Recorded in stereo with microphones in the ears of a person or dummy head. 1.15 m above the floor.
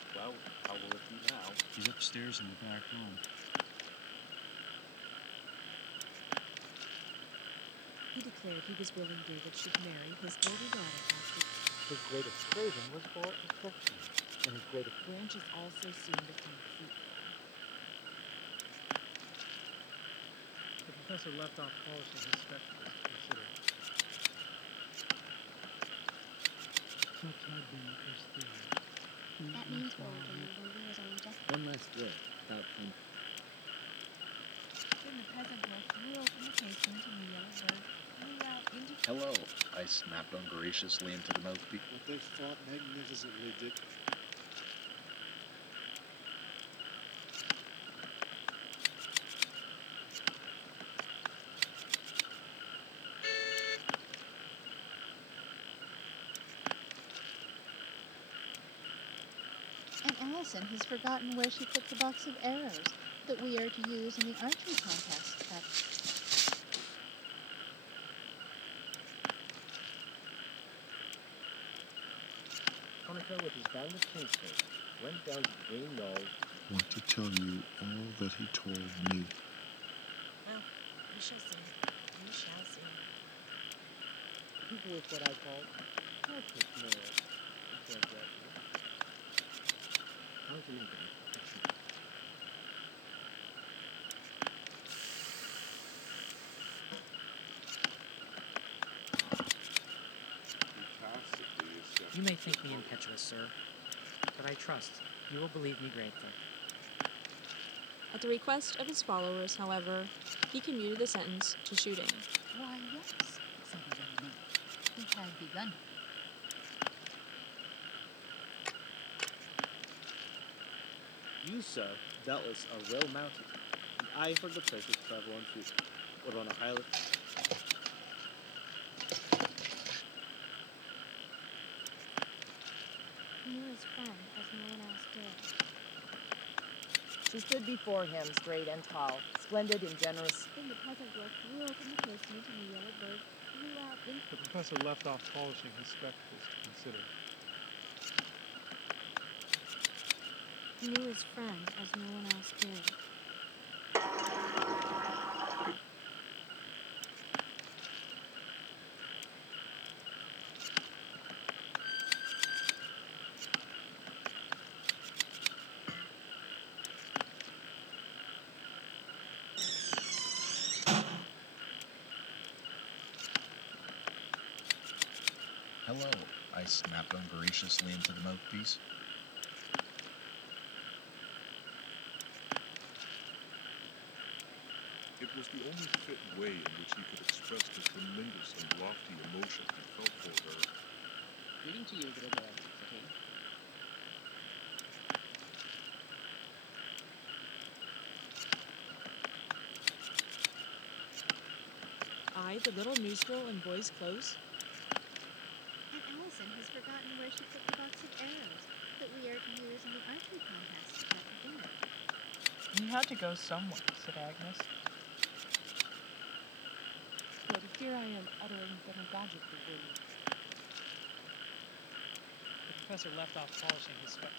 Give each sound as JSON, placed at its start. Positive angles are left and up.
{"t": 0.1, "sound": "a man speaking", "side_deg": 25}
{"t": 1.8, "sound": "a man speaking", "side_deg": 65}
{"t": 8.2, "sound": "a woman speaking", "side_deg": -60}
{"t": 10.4, "sound": "a buzzer", "side_deg": -75}
{"t": 11.9, "sound": "a man speaking", "side_deg": 5}
{"t": 15.0, "sound": "a woman speaking", "side_deg": 30}
{"t": 20.9, "sound": "a man speaking", "side_deg": 20}
{"t": 27.2, "sound": "a man speaking", "side_deg": 35}
{"t": 29.5, "sound": "a woman speaking", "side_deg": 0}
{"t": 31.5, "sound": "a man speaking", "side_deg": -55}
{"t": 35.0, "sound": "a woman speaking", "side_deg": 50}
{"t": 39.1, "sound": "a man speaking", "side_deg": -5}
{"t": 41.9, "sound": "a man speaking", "side_deg": -40}
{"t": 53.2, "sound": "a car horn", "side_deg": 70}
{"t": 60.0, "sound": "a woman speaking", "side_deg": -20}
{"t": 64.7, "sound": "running footsteps", "side_deg": -65}
{"t": 66.7, "sound": "a snare drum", "side_deg": 60}
{"t": 73.1, "sound": "a man speaking", "side_deg": 10}
{"t": 76.7, "sound": "a man speaking", "side_deg": 15}
{"t": 80.5, "sound": "a woman speaking", "side_deg": -75}
{"t": 84.6, "sound": "a man speaking", "side_deg": -25}
{"t": 90.5, "sound": "a man speaking", "side_deg": -50}
{"t": 94.9, "sound": "frying", "side_deg": -70}
{"t": 96.9, "sound": "a snare drum", "side_deg": 70}
{"t": 99.1, "sound": "keys jangling", "side_deg": 15}
{"t": 100.8, "sound": "a man speaking", "side_deg": -45}
{"t": 102.1, "sound": "a man speaking", "side_deg": 65}
{"t": 108.1, "sound": "a woman speaking", "side_deg": -25}
{"t": 112.5, "sound": "a woman speaking", "side_deg": 5}
{"t": 118.7, "sound": "a camera shutter", "side_deg": 0}
{"t": 121.4, "sound": "a man speaking", "side_deg": 25}
{"t": 126.9, "sound": "a rattle", "side_deg": -50}
{"t": 133.4, "sound": "a woman speaking", "side_deg": 0}
{"t": 137.3, "sound": "a woman speaking", "side_deg": 15}
{"t": 140.6, "sound": "a woman speaking", "side_deg": -20}
{"t": 144.3, "sound": "a man speaking", "side_deg": -40}
{"t": 150.8, "sound": "a woman speaking", "side_deg": -10}
{"t": 153.9, "sound": "a sliding door", "side_deg": -15}
{"t": 161.8, "sound": "a squeak", "side_deg": 25}
{"t": 165.9, "sound": "a thud", "side_deg": -20}
{"t": 169.6, "sound": "a door slam", "side_deg": -35}
{"t": 175.9, "sound": "a man speaking", "side_deg": 65}
{"t": 185.2, "sound": "a man speaking", "side_deg": 60}
{"t": 191.6, "sound": "a man speaking", "side_deg": 30}
{"t": 202.3, "sound": "a woman speaking", "side_deg": 40}
{"t": 205.9, "sound": "a woman speaking", "side_deg": -50}
{"t": 212.7, "sound": "a woman speaking", "side_deg": -5}
{"t": 217.5, "sound": "a woman speaking", "side_deg": -35}
{"t": 222.7, "sound": "a man speaking", "side_deg": 50}